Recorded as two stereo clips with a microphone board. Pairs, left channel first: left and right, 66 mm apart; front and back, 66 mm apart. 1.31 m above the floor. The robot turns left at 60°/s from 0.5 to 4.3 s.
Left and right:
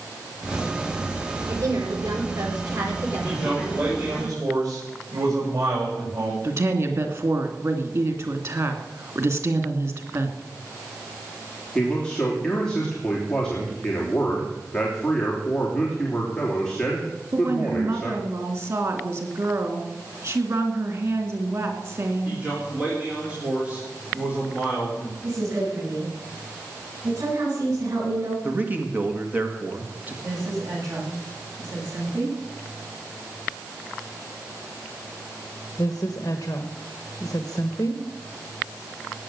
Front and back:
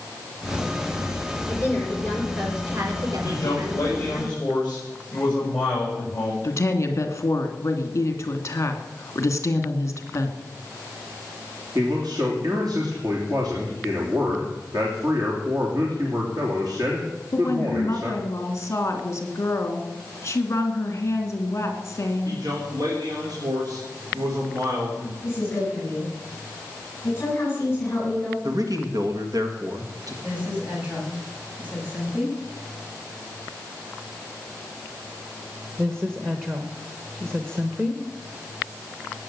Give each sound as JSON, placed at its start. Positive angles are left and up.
{"t": 1.5, "sound": "a woman speaking", "azimuth_deg": -35, "distance_m": 6.5}
{"t": 3.2, "sound": "a man speaking", "azimuth_deg": -15, "distance_m": 8.5}
{"t": 6.4, "sound": "a woman speaking", "azimuth_deg": -50, "distance_m": 2.5}
{"t": 11.8, "sound": "a man speaking", "azimuth_deg": 170, "distance_m": 3.0}
{"t": 17.3, "sound": "a woman speaking", "azimuth_deg": -50, "distance_m": 3.0}
{"t": 22.2, "sound": "a man speaking", "azimuth_deg": -160, "distance_m": 4.0}
{"t": 25.2, "sound": "a woman speaking", "azimuth_deg": -60, "distance_m": 10.0}
{"t": 28.4, "sound": "a man speaking", "azimuth_deg": -150, "distance_m": 1.9}
{"t": 30.2, "sound": "a woman speaking", "azimuth_deg": -110, "distance_m": 8.5}
{"t": 35.8, "sound": "a woman speaking", "azimuth_deg": 130, "distance_m": 1.4}